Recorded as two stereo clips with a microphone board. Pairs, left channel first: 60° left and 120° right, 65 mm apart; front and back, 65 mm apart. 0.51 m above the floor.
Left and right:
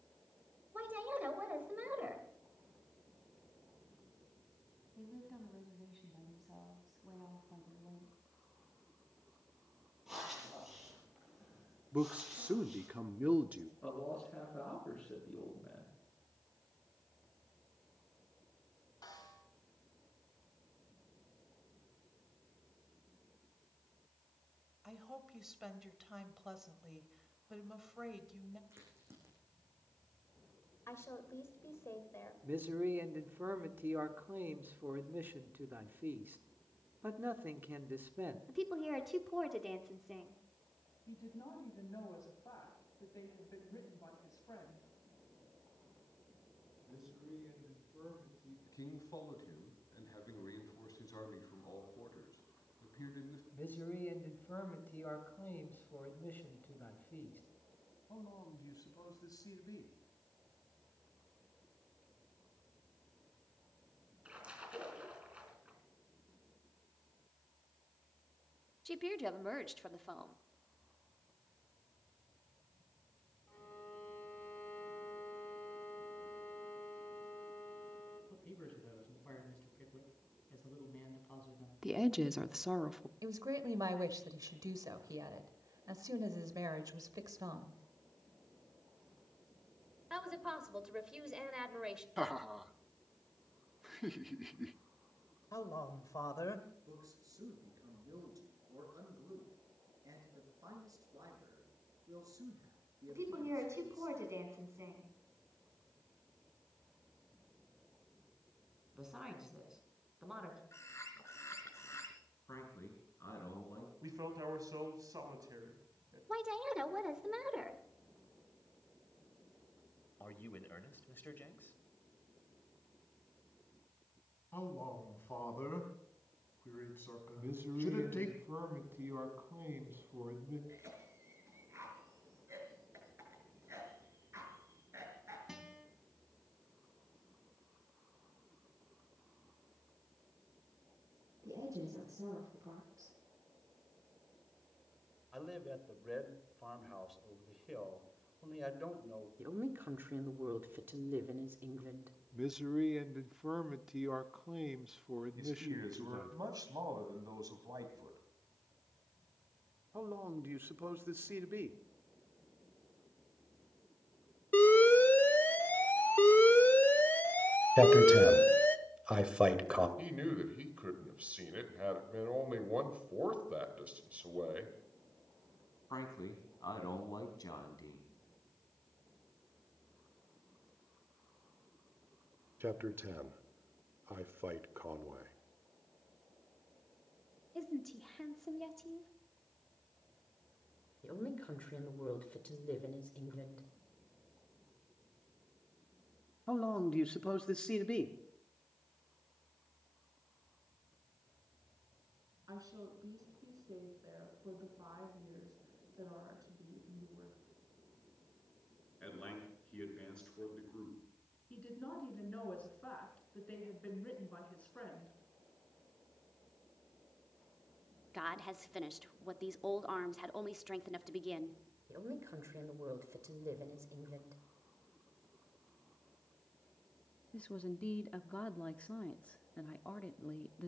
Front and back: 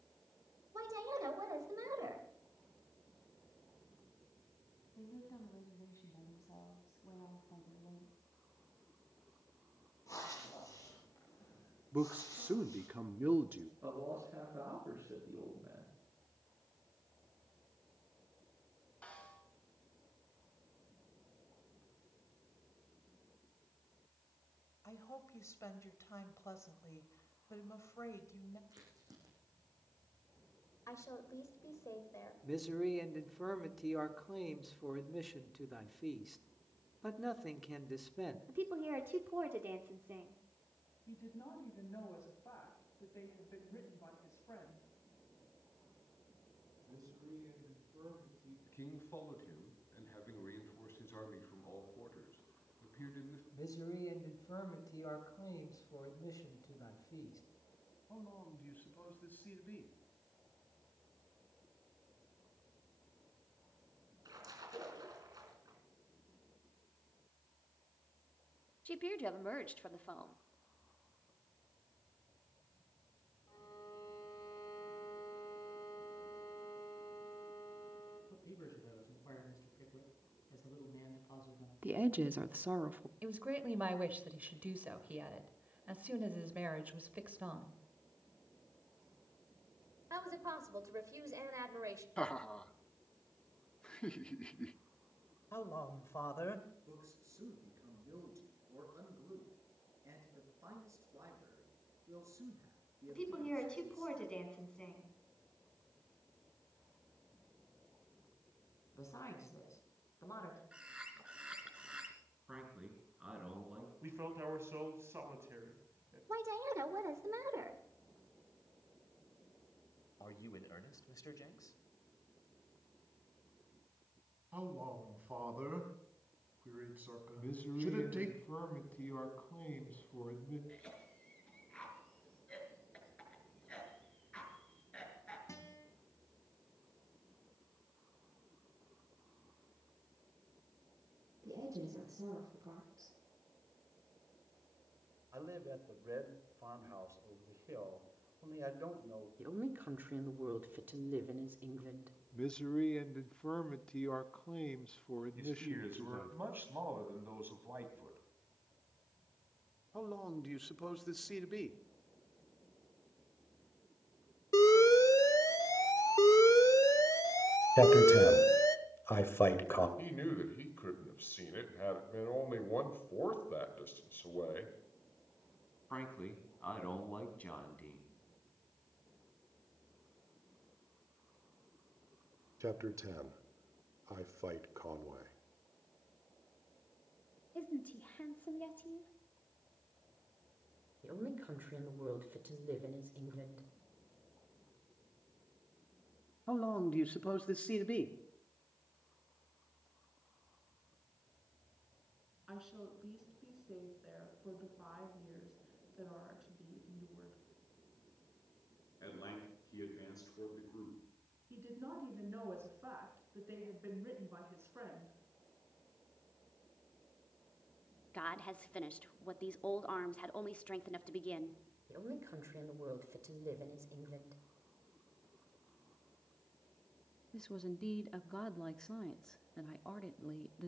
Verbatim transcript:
Why, Diana, what is the matter? They lived on a reservation by themselves, way off by the lake. Books soon become mildew. A lost half hour, said the old man. I hope you spend your time pleasantly, but I'm afraid you never... I shall at least be safe there. Misery and infirmity are claims for admission to thy feast, but nothing can dispense. The people here are too poor to dance and sing. He did not even know as a fact that they had been written by his friend. Misery and infirmity. The king followed him, and having reinforced his army from all quarters, appeared in this... Misery and infirmity are claims for admission to thy feast. How long do you suppose this sea to be? She appeared to have emerged from the foam. What papers are those? Inquired Mister Pickwick, as the little man deposited them. The edges are the sorrowful. It was greatly my wish that he should do so, he added, as soon as his marriage was fixed on. How was it possible to refuse Anne admiration? Ha ha ha. How long, father? Books soon become mildew or unglued, and the finest library will soon have the people here are too poor to dance and sing. Besides this, the monarch... Frankly, I don't like... We felt ourselves solitary. Why, Diana, what is the matter? Are you in earnest, Mister Jenks? How long, father? Queried Sarka. Misery Should it take... and infirmity are claims for admission. The edges are the sorrowful parts. I live at the red farmhouse over the hill, only I don't know... The only country in the world fit to live in is England. Misery and infirmity are claims for admission. His ears were much smaller than those of Lightfoot. How long do you suppose this sea to be? Chapter ten. I fight Cock. He knew that he couldn't have seen it had it been only one-fourth that distance away. Frankly, I don't like John Dee. Chapter ten. I fight Conway. Isn't he handsome, Yetive? The only country in the world fit to live in is England. How long do you suppose this sea to be? I shall at least be safe there for the five years that are to be endured. At length he advanced toward the crew. He did not even know as a fact that they had been written by his friend. God has finished what these old arms had only strength enough to begin. The only country in the world fit to live in is England. This was indeed a godlike science, and I ardently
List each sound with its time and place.
0.7 s a woman speaking: straight behind, 2 m
5.0 s a woman speaking: 35° right, 3 m
10.1 s breathing: 35° right, 8.5 m
11.9 s a man speaking: 160° right, 0.8 m
13.8 s a man speaking: 135° left, 8 m
19.0 s a snare drum: 70° left, 4.5 m
24.8 s a woman speaking: 35° right, 2 m
28.7 s a crack: 170° right, 7 m
30.9 s a woman speaking: 25° left, 2.5 m
32.4 s a man speaking: 90° right, 1.4 m
38.5 s a woman speaking: 155° left, 1.2 m
41.1 s a woman speaking: 30° left, 3.5 m
46.8 s a man speaking: 155° left, 7 m
48.6 s a man speaking: 45° left, 4.5 m
53.5 s a man speaking: 5° left, 3.5 m
58.1 s a man speaking: 60° left, 3.5 m
64.2 s a splash: 170° left, 3.5 m
68.8 s a woman speaking: 25° right, 0.9 m
73.5 s a violin: straight ahead, 3.5 m
78.3 s a man speaking: 10° right, 5 m
81.8 s a woman speaking: 165° left, 0.9 m
83.2 s a woman speaking: 120° right, 1.8 m
90.1 s a woman speaking: 165° left, 2 m
92.2 s laughter: 40° right, 0.7 m
95.5 s a man speaking: 40° left, 1.7 m
96.8 s a man speaking: 145° right, 7.5 m
103.1 s a woman speaking: 75° right, 6 m
109.0 s a woman speaking: 35° right, 5 m
110.7 s a bird: 105° left, 3 m
112.5 s a man speaking: 105° left, 6.5 m
114.0 s a man speaking: 135° right, 4 m
116.3 s a woman speaking: 165° left, 1.7 m
120.2 s a man speaking: 5° left, 2.0 m
124.5 s a man speaking: 120° left, 4.5 m
127.4 s a man speaking: 65° right, 3.5 m
130.7 s a cough: 75° right, 7 m
135.5 s a guitar: 40° right, 3 m
141.4 s a woman speaking: 160° right, 8.5 m
145.3 s a man speaking: 155° left, 2.5 m
149.4 s a woman speaking: 145° right, 1.3 m
152.3 s a man speaking: 50° right, 0.7 m
155.3 s a man speaking: 125° right, 3.5 m
159.9 s a man speaking: 85° right, 1.0 m
164.5 s an alarm: 5° left, 0.9 m
167.8 s a man speaking: 45° right, 2 m
170.0 s a man speaking: 55° right, 2.5 m
175.9 s a man speaking: 65° left, 3.5 m
182.6 s a man speaking: 165° right, 1.1 m
187.6 s a woman speaking: 20° right, 1.2 m
191.0 s a woman speaking: 125° left, 2 m
196.5 s a man speaking: 15° left, 0.9 m
202.5 s a woman speaking: 100° right, 6 m
209.0 s a man speaking: 15° right, 8 m
211.5 s a woman speaking: 130° left, 5.5 m
218.1 s a woman speaking: 35° right, 0.8 m
221.9 s a woman speaking: 150° right, 2 m
227.3 s a woman speaking: 60° left, 0.6 m